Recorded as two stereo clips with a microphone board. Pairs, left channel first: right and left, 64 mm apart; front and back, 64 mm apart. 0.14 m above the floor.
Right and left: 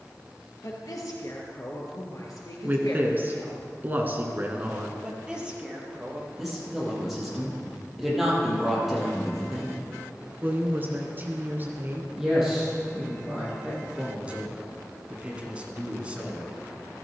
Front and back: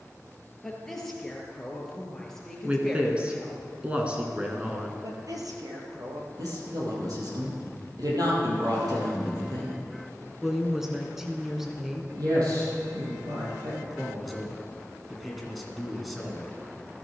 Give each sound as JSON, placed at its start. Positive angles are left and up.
{"t": 0.6, "sound": "a woman speaking", "azimuth_deg": -85, "distance_m": 3.5}
{"t": 2.6, "sound": "a woman speaking", "azimuth_deg": 120, "distance_m": 1.9}
{"t": 5.0, "sound": "a woman speaking", "azimuth_deg": 165, "distance_m": 3.0}
{"t": 6.4, "sound": "a woman speaking", "azimuth_deg": 175, "distance_m": 5.0}
{"t": 10.4, "sound": "a woman speaking", "azimuth_deg": 100, "distance_m": 1.8}
{"t": 12.1, "sound": "a woman speaking", "azimuth_deg": 175, "distance_m": 5.5}
{"t": 13.8, "sound": "a man speaking", "azimuth_deg": 90, "distance_m": 1.7}